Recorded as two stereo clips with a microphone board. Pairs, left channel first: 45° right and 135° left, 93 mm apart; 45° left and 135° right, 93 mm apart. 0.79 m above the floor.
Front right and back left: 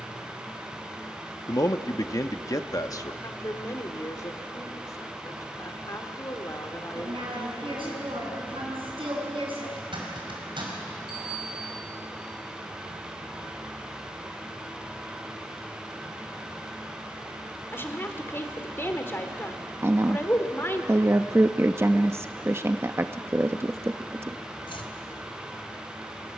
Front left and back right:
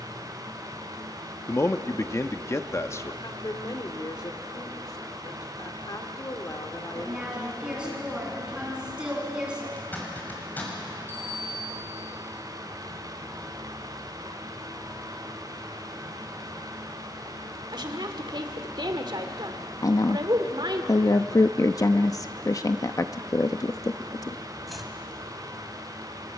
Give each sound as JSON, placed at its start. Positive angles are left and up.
{"t": 1.5, "sound": "a man speaking", "azimuth_deg": -5, "distance_m": 1.1}
{"t": 3.2, "sound": "a woman speaking", "azimuth_deg": 5, "distance_m": 1.9}
{"t": 7.0, "sound": "a woman speaking", "azimuth_deg": 145, "distance_m": 7.0}
{"t": 9.8, "sound": "a zipper", "azimuth_deg": 115, "distance_m": 5.0}
{"t": 11.1, "sound": "a bicycle bell", "azimuth_deg": 110, "distance_m": 9.0}
{"t": 17.7, "sound": "a woman speaking", "azimuth_deg": -110, "distance_m": 2.0}
{"t": 19.8, "sound": "a woman speaking", "azimuth_deg": 80, "distance_m": 0.6}
{"t": 24.7, "sound": "chopping", "azimuth_deg": -45, "distance_m": 1.8}